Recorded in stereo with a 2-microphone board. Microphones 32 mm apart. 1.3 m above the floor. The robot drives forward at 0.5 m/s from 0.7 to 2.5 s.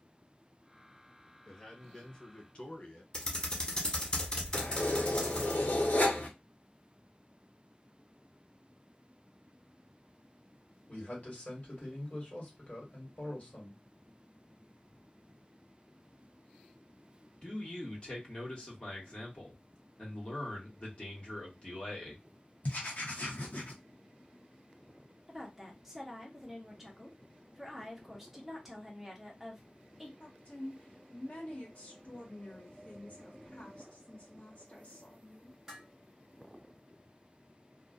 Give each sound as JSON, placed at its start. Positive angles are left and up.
{"t": 1.4, "sound": "a man speaking", "side_deg": 20, "distance_m": 1.3}
{"t": 3.1, "sound": "typing on a keyboard", "side_deg": 25, "distance_m": 0.9}
{"t": 4.5, "sound": "keys jangling", "side_deg": 60, "distance_m": 0.6}
{"t": 10.9, "sound": "a man speaking", "side_deg": 40, "distance_m": 1.5}
{"t": 17.4, "sound": "a man speaking", "side_deg": 35, "distance_m": 1.2}
{"t": 22.6, "sound": "writing", "side_deg": 50, "distance_m": 0.8}
{"t": 25.3, "sound": "a woman speaking", "side_deg": -5, "distance_m": 0.9}
{"t": 30.2, "sound": "a woman speaking", "side_deg": 45, "distance_m": 1.2}
{"t": 35.7, "sound": "dishes clattering", "side_deg": -10, "distance_m": 1.6}